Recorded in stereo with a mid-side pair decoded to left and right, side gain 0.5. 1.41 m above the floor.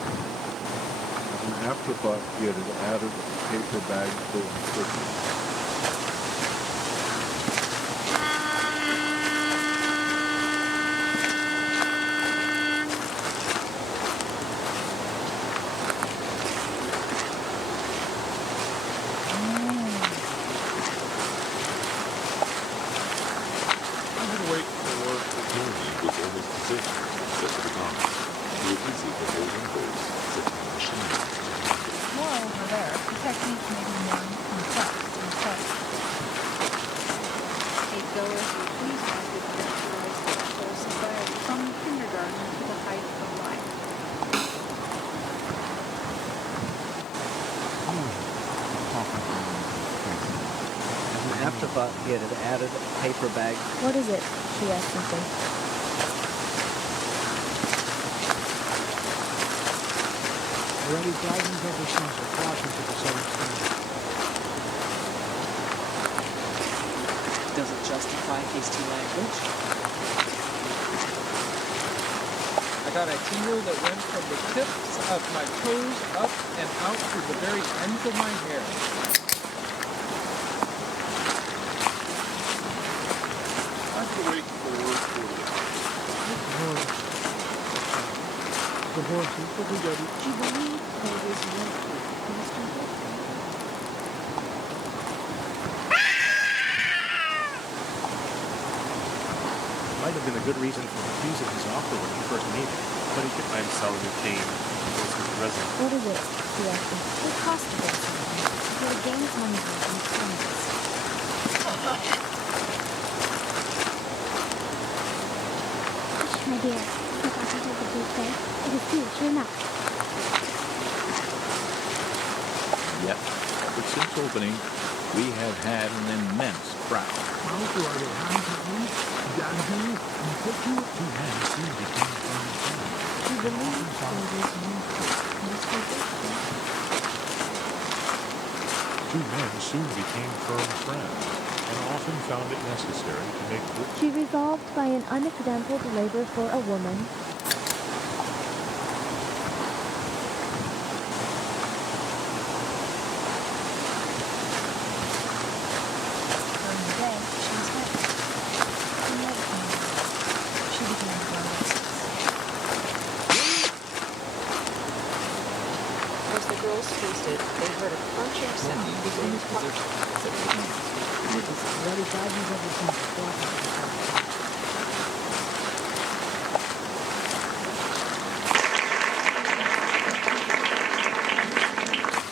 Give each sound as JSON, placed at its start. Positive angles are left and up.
{"t": 1.3, "sound": "a man speaking", "azimuth_deg": -5}
{"t": 8.1, "sound": "a violin", "azimuth_deg": 0}
{"t": 19.1, "sound": "a blender", "azimuth_deg": -5}
{"t": 24.2, "sound": "a man speaking", "azimuth_deg": 25}
{"t": 25.5, "sound": "a man speaking", "azimuth_deg": 55}
{"t": 32.1, "sound": "a woman speaking", "azimuth_deg": 40}
{"t": 37.9, "sound": "a woman speaking", "azimuth_deg": 50}
{"t": 44.3, "sound": "a snare drum", "azimuth_deg": -25}
{"t": 47.9, "sound": "a man speaking", "azimuth_deg": -20}
{"t": 51.1, "sound": "a man speaking", "azimuth_deg": -60}
{"t": 53.8, "sound": "a woman speaking", "azimuth_deg": 10}
{"t": 60.8, "sound": "a man speaking", "azimuth_deg": -15}
{"t": 67.5, "sound": "a woman speaking", "azimuth_deg": -50}
{"t": 72.8, "sound": "a woman speaking", "azimuth_deg": -5}
{"t": 79.0, "sound": "a crack", "azimuth_deg": 55}
{"t": 84.0, "sound": "a man speaking", "azimuth_deg": -60}
{"t": 86.3, "sound": "a woman speaking", "azimuth_deg": -30}
{"t": 90.2, "sound": "a woman speaking", "azimuth_deg": -45}
{"t": 95.9, "sound": "a scream", "azimuth_deg": 10}
{"t": 100.0, "sound": "a man speaking", "azimuth_deg": 10}
{"t": 103.5, "sound": "a man speaking", "azimuth_deg": -15}
{"t": 105.8, "sound": "a woman speaking", "azimuth_deg": -50}
{"t": 107.1, "sound": "a woman speaking", "azimuth_deg": 65}
{"t": 111.6, "sound": "laughter", "azimuth_deg": -25}
{"t": 116.2, "sound": "a woman speaking", "azimuth_deg": 20}
{"t": 122.8, "sound": "a man speaking", "azimuth_deg": 55}
{"t": 127.4, "sound": "a woman speaking", "azimuth_deg": -5}
{"t": 130.9, "sound": "a man speaking", "azimuth_deg": -30}
{"t": 133.2, "sound": "a woman speaking", "azimuth_deg": 15}
{"t": 139.1, "sound": "a man speaking", "azimuth_deg": -30}
{"t": 143.9, "sound": "a woman speaking", "azimuth_deg": -15}
{"t": 147.4, "sound": "a crack", "azimuth_deg": 40}
{"t": 156.6, "sound": "a woman speaking", "azimuth_deg": -60}
{"t": 163.3, "sound": "a drill", "azimuth_deg": 40}
{"t": 166.3, "sound": "a woman speaking", "azimuth_deg": -45}
{"t": 168.6, "sound": "a man speaking", "azimuth_deg": -55}
{"t": 171.8, "sound": "a man speaking", "azimuth_deg": 35}
{"t": 178.5, "sound": "a clap", "azimuth_deg": -45}